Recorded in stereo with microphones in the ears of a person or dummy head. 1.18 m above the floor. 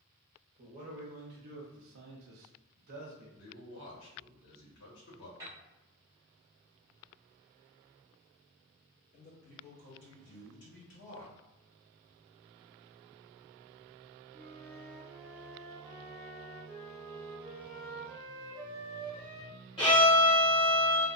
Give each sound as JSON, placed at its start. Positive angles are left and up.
{"t": 0.6, "sound": "a man speaking", "side_deg": -35, "distance_m": 0.9}
{"t": 3.4, "sound": "a man speaking", "side_deg": 75, "distance_m": 1.2}
{"t": 5.4, "sound": "a piano", "side_deg": -15, "distance_m": 1.0}
{"t": 9.1, "sound": "a man speaking", "side_deg": 50, "distance_m": 1.1}
{"t": 14.3, "sound": "a flute", "side_deg": 20, "distance_m": 1.3}
{"t": 19.8, "sound": "a violin", "side_deg": 30, "distance_m": 1.1}